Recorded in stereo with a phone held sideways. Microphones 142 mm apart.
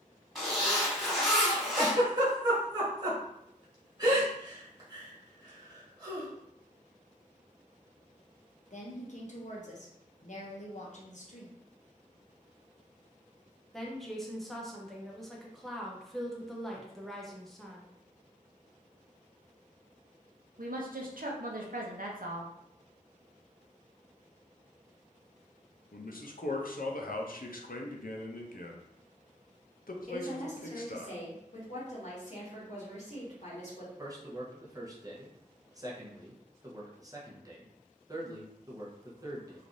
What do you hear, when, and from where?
0.3 s a zipper: centre (ahead or behind), 1.5 m
1.8 s a giggle: 30° right (ahead or behind), 1.2 m
8.7 s a woman speaking: 55° left (ahead or behind), 0.7 m
13.7 s a woman speaking: centre (ahead or behind), 0.7 m
20.6 s a woman speaking: 80° right, 0.7 m
25.9 s a man speaking: 85° left, 0.5 m
30.1 s a woman speaking: 55° left (ahead or behind), 1.3 m
34.0 s a man speaking: 25° right (ahead or behind), 0.7 m